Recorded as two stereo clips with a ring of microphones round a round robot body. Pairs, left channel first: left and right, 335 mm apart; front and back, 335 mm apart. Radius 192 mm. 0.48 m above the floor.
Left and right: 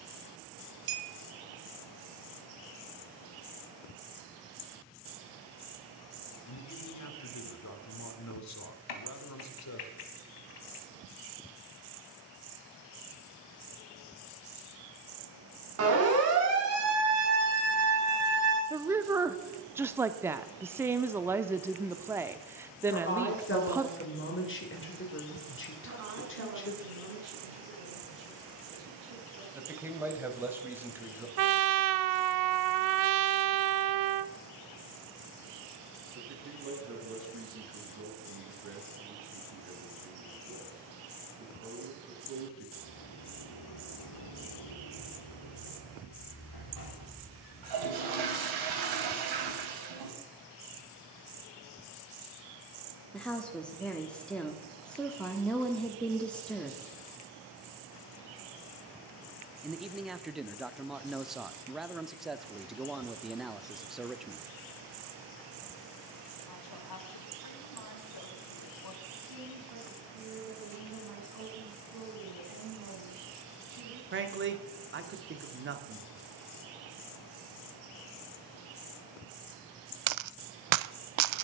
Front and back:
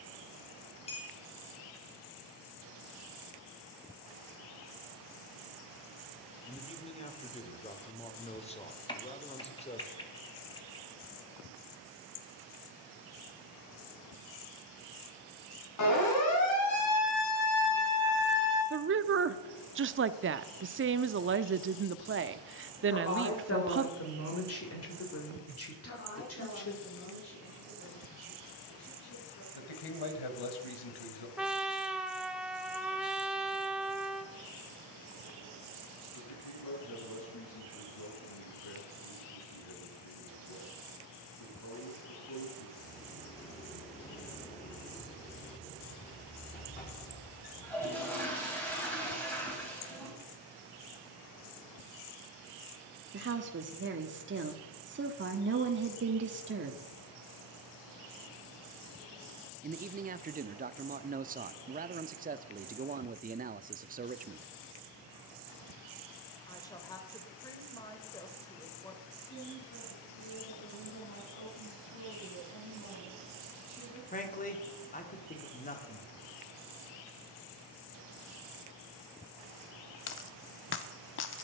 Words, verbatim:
Anything you have to do with Doctor Martin Mills sauce, you're rather unsuccessful. The river, just like that, the same as Eliza did in the play. Then her I leaped fell out the moment she entered the room, and she took the two chip. That the king might have less reason to exult. That the king might have less reason to exult in the advanced position he has obtained in court. The chorus of Philippians. The house was very still. So far, no one had been disturbed. In the evening after dinner, Doctor Martineau sought, rather unsuccessfully, to go on with the analysis of Sir Richmond. I shall have to treat myself to it. What seems like a fear that the window might open fully at any moment. She... Frankly, I could think of nothing.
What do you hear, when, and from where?
0.9 s a clink: 75° right, 3 m
6.5 s a man speaking: 70° left, 2 m
8.9 s a crack: 75° left, 3 m
15.8 s a siren: 45° right, 5.5 m; by 18.6 s 50° right, 8 m
18.7 s a woman speaking: 170° right, 0.8 m
22.9 s a woman speaking: 40° left, 2.5 m
25.9 s a woman speaking: 60° right, 7.5 m
29.6 s a man speaking: 5° right, 2.5 m
31.4 s a trumpet: 90° right, 0.9 m
36.1 s a man speaking: 40° right, 8.5 m
42.8 s a sliding door: 65° left, 5.5 m
47.6 s a toilet flushing: 85° right, 4 m
53.1 s a woman speaking: 175° left, 1.2 m
59.6 s a man speaking: 175° right, 0.7 m
66.5 s a woman speaking: 80° left, 2.5 m
69.1 s a woman speaking: 65° right, 5.5 m
74.1 s a man speaking: 55° right, 1.7 m
80.1 s a dropped coin: 55° right, 0.5 m